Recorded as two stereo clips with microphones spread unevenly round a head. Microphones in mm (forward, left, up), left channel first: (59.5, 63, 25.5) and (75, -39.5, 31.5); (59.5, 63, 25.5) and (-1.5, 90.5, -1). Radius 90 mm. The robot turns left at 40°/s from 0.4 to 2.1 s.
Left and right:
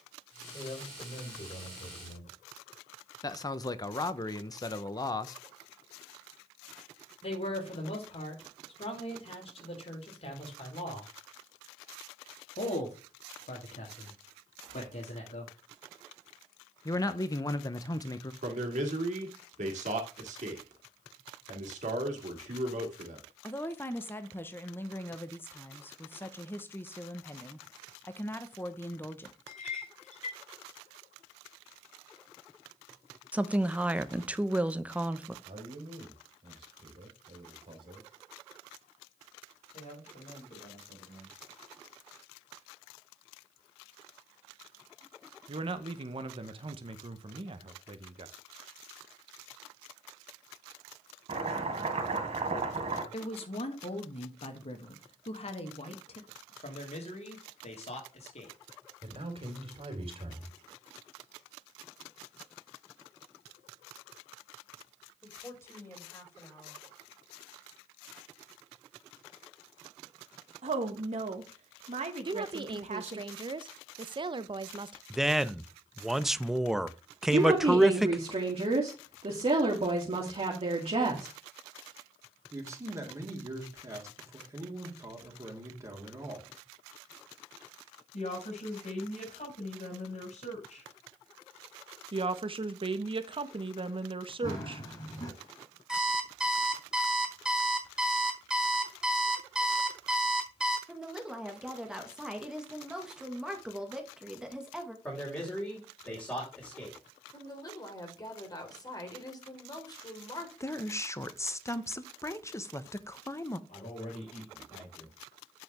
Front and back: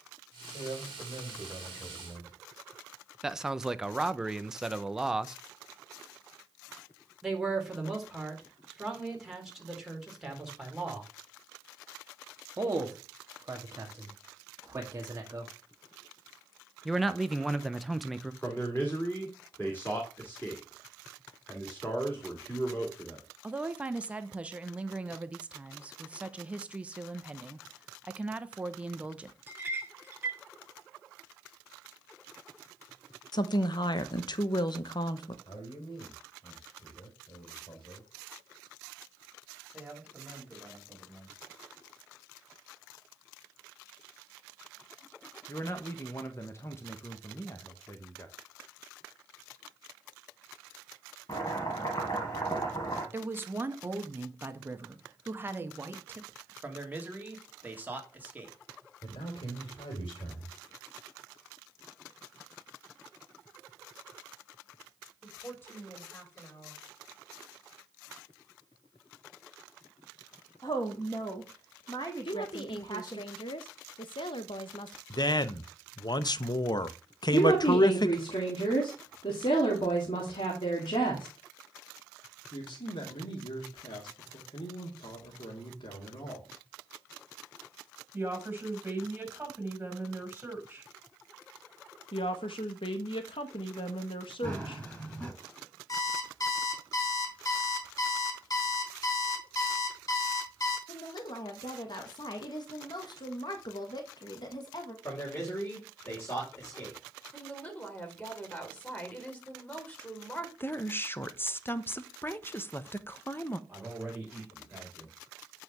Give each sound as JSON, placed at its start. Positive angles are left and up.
{"t": 0.5, "sound": "a man speaking", "azimuth_deg": 155, "distance_m": 4.5}
{"t": 3.2, "sound": "a man speaking", "azimuth_deg": 110, "distance_m": 0.7}
{"t": 7.2, "sound": "a man speaking", "azimuth_deg": 75, "distance_m": 4.0}
{"t": 12.6, "sound": "a man speaking", "azimuth_deg": 105, "distance_m": 1.7}
{"t": 16.9, "sound": "a man speaking", "azimuth_deg": 100, "distance_m": 0.6}
{"t": 18.4, "sound": "a man speaking", "azimuth_deg": -105, "distance_m": 2.0}
{"t": 23.4, "sound": "a woman speaking", "azimuth_deg": 150, "distance_m": 0.8}
{"t": 29.5, "sound": "a clink", "azimuth_deg": 95, "distance_m": 5.5}
{"t": 33.3, "sound": "a woman speaking", "azimuth_deg": -5, "distance_m": 0.9}
{"t": 35.5, "sound": "a man speaking", "azimuth_deg": -65, "distance_m": 3.0}
{"t": 39.7, "sound": "a man speaking", "azimuth_deg": 80, "distance_m": 5.5}
{"t": 45.5, "sound": "a man speaking", "azimuth_deg": -100, "distance_m": 0.9}
{"t": 51.3, "sound": "chopping", "azimuth_deg": -65, "distance_m": 1.9}
{"t": 53.1, "sound": "a woman speaking", "azimuth_deg": 115, "distance_m": 1.5}
{"t": 56.6, "sound": "a man speaking", "azimuth_deg": 95, "distance_m": 2.5}
{"t": 59.0, "sound": "a man speaking", "azimuth_deg": -50, "distance_m": 4.0}
{"t": 65.2, "sound": "a woman speaking", "azimuth_deg": 35, "distance_m": 5.0}
{"t": 70.6, "sound": "a woman speaking", "azimuth_deg": -90, "distance_m": 1.3}
{"t": 72.2, "sound": "a woman speaking", "azimuth_deg": -45, "distance_m": 0.8}
{"t": 75.1, "sound": "a man speaking", "azimuth_deg": 5, "distance_m": 0.8}
{"t": 77.3, "sound": "a woman speaking", "azimuth_deg": -50, "distance_m": 2.0}
{"t": 82.5, "sound": "a man speaking", "azimuth_deg": -25, "distance_m": 3.0}
{"t": 88.1, "sound": "a woman speaking", "azimuth_deg": 95, "distance_m": 5.0}
{"t": 92.1, "sound": "a woman speaking", "azimuth_deg": -50, "distance_m": 1.1}
{"t": 94.4, "sound": "running footsteps", "azimuth_deg": 45, "distance_m": 7.0}
{"t": 95.9, "sound": "an alarm clock", "azimuth_deg": 0, "distance_m": 3.5}
{"t": 100.9, "sound": "a woman speaking", "azimuth_deg": 5, "distance_m": 1.5}
{"t": 105.0, "sound": "a man speaking", "azimuth_deg": 30, "distance_m": 4.0}
{"t": 107.3, "sound": "a woman speaking", "azimuth_deg": 45, "distance_m": 3.5}
{"t": 110.6, "sound": "a woman speaking", "azimuth_deg": 45, "distance_m": 1.0}
{"t": 113.7, "sound": "a man speaking", "azimuth_deg": 80, "distance_m": 4.0}